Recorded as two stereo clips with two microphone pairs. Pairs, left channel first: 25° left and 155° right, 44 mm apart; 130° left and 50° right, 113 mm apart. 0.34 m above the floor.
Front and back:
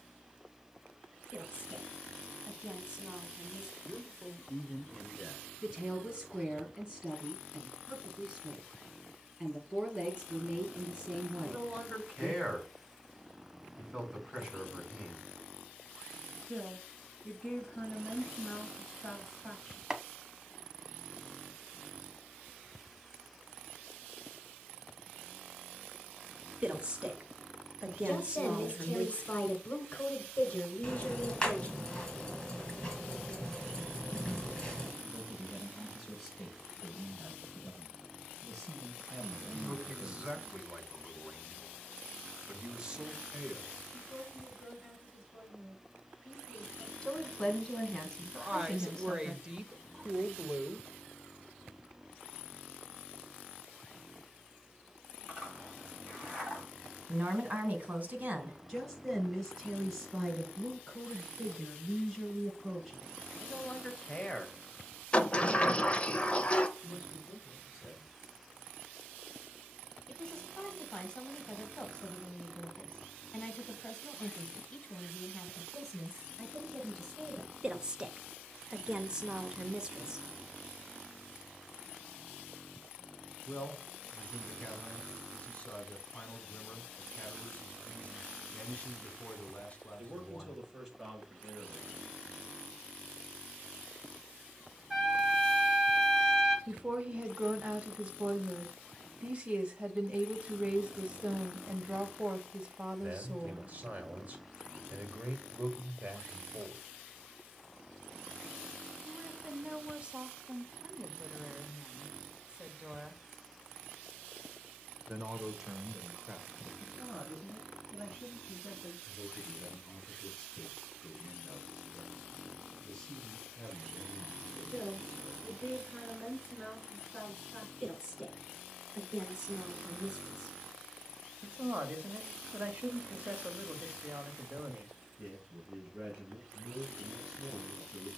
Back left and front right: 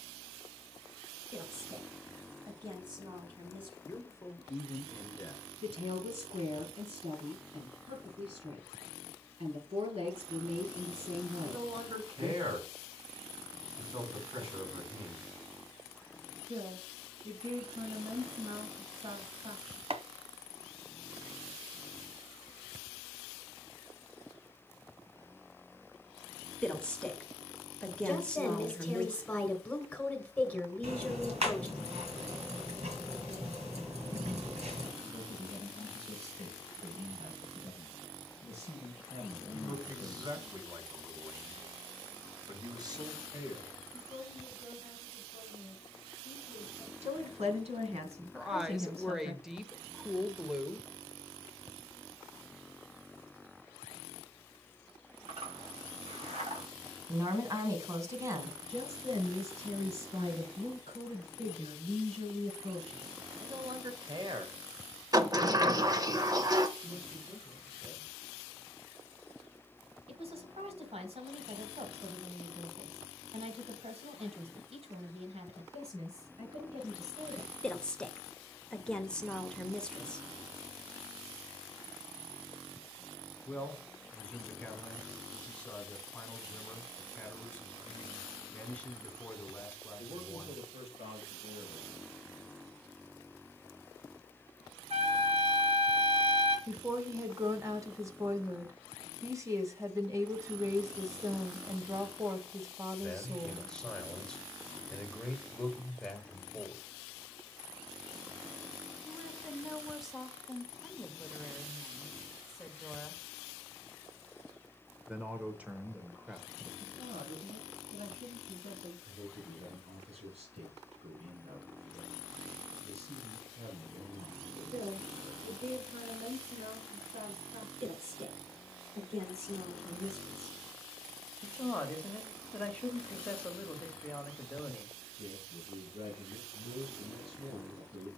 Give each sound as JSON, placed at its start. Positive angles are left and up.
{"t": 1.3, "sound": "a woman speaking", "azimuth_deg": -115, "distance_m": 2.5}
{"t": 3.9, "sound": "a man speaking", "azimuth_deg": 120, "distance_m": 0.9}
{"t": 5.6, "sound": "a woman speaking", "azimuth_deg": -80, "distance_m": 5.5}
{"t": 11.4, "sound": "a man speaking", "azimuth_deg": -80, "distance_m": 3.5}
{"t": 16.5, "sound": "a woman speaking", "azimuth_deg": -70, "distance_m": 1.8}
{"t": 19.9, "sound": "chopping", "azimuth_deg": -80, "distance_m": 0.5}
{"t": 26.6, "sound": "a woman speaking", "azimuth_deg": -160, "distance_m": 1.2}
{"t": 28.1, "sound": "a woman speaking", "azimuth_deg": 55, "distance_m": 1.8}
{"t": 30.8, "sound": "ticking", "azimuth_deg": -50, "distance_m": 2.5}
{"t": 35.0, "sound": "a man speaking", "azimuth_deg": -70, "distance_m": 5.5}
{"t": 39.5, "sound": "a man speaking", "azimuth_deg": -90, "distance_m": 2.0}
{"t": 43.9, "sound": "a woman speaking", "azimuth_deg": -80, "distance_m": 4.0}
{"t": 47.0, "sound": "a woman speaking", "azimuth_deg": -50, "distance_m": 3.0}
{"t": 48.3, "sound": "a woman speaking", "azimuth_deg": -135, "distance_m": 0.9}
{"t": 55.3, "sound": "a zipper", "azimuth_deg": -75, "distance_m": 4.0}
{"t": 57.1, "sound": "a woman speaking", "azimuth_deg": -110, "distance_m": 2.5}
{"t": 58.7, "sound": "a woman speaking", "azimuth_deg": -70, "distance_m": 5.5}
{"t": 63.4, "sound": "a man speaking", "azimuth_deg": -40, "distance_m": 1.2}
{"t": 65.1, "sound": "a sliding door", "azimuth_deg": -20, "distance_m": 0.7}
{"t": 66.8, "sound": "a man speaking", "azimuth_deg": -80, "distance_m": 4.0}
{"t": 70.1, "sound": "a woman speaking", "azimuth_deg": -50, "distance_m": 2.5}
{"t": 75.7, "sound": "a woman speaking", "azimuth_deg": -70, "distance_m": 5.5}
{"t": 77.6, "sound": "a woman speaking", "azimuth_deg": -165, "distance_m": 0.8}
{"t": 83.5, "sound": "a man speaking", "azimuth_deg": 60, "distance_m": 1.7}
{"t": 90.0, "sound": "a man speaking", "azimuth_deg": -70, "distance_m": 6.0}
{"t": 94.9, "sound": "a trumpet", "azimuth_deg": -75, "distance_m": 1.9}
{"t": 96.7, "sound": "a woman speaking", "azimuth_deg": -105, "distance_m": 1.4}
{"t": 103.0, "sound": "a man speaking", "azimuth_deg": -150, "distance_m": 1.6}
{"t": 109.0, "sound": "a woman speaking", "azimuth_deg": -135, "distance_m": 1.3}
{"t": 115.1, "sound": "a man speaking", "azimuth_deg": -105, "distance_m": 0.9}
{"t": 116.8, "sound": "a man speaking", "azimuth_deg": -60, "distance_m": 5.0}
{"t": 119.0, "sound": "a man speaking", "azimuth_deg": -65, "distance_m": 3.5}
{"t": 124.7, "sound": "a woman speaking", "azimuth_deg": -75, "distance_m": 4.0}
{"t": 127.8, "sound": "a woman speaking", "azimuth_deg": -75, "distance_m": 4.5}
{"t": 131.4, "sound": "a man speaking", "azimuth_deg": -160, "distance_m": 1.2}
{"t": 135.2, "sound": "a man speaking", "azimuth_deg": -90, "distance_m": 3.5}